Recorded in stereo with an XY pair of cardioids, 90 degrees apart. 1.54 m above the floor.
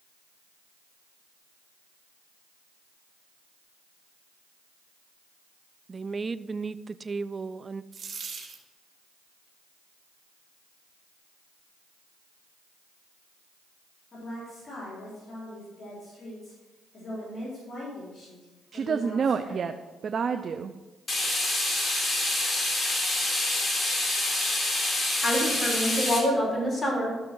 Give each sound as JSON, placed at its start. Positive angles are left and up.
{"t": 5.9, "sound": "a woman speaking", "azimuth_deg": -35, "distance_m": 0.5}
{"t": 7.9, "sound": "a dropped coin", "azimuth_deg": -50, "distance_m": 3.0}
{"t": 14.1, "sound": "a woman speaking", "azimuth_deg": 55, "distance_m": 4.5}
{"t": 18.7, "sound": "a woman speaking", "azimuth_deg": -50, "distance_m": 0.6}
{"t": 21.1, "sound": "frying", "azimuth_deg": 35, "distance_m": 3.5}
{"t": 25.2, "sound": "a woman speaking", "azimuth_deg": 25, "distance_m": 6.0}